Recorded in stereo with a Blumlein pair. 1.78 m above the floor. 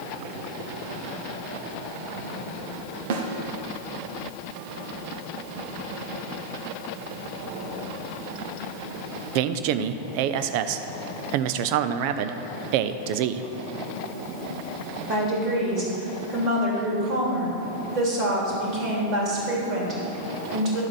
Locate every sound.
3.1 s a snare drum: 50° right, 1.3 m
9.3 s a man speaking: 45° right, 0.6 m
15.1 s a woman speaking: 35° right, 3 m